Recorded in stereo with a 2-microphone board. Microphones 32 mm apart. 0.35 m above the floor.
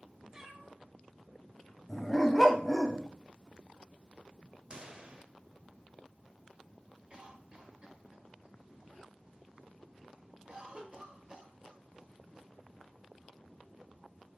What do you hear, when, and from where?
0.3 s a cat meowing: 20° right (ahead or behind), 0.7 m; by 1.8 s 25° left (ahead or behind), 1.6 m
1.9 s a dog barking: 5° left (ahead or behind), 0.7 m
4.7 s a pop: 35° right (ahead or behind), 0.7 m
7.1 s a cough: 30° right (ahead or behind), 1.1 m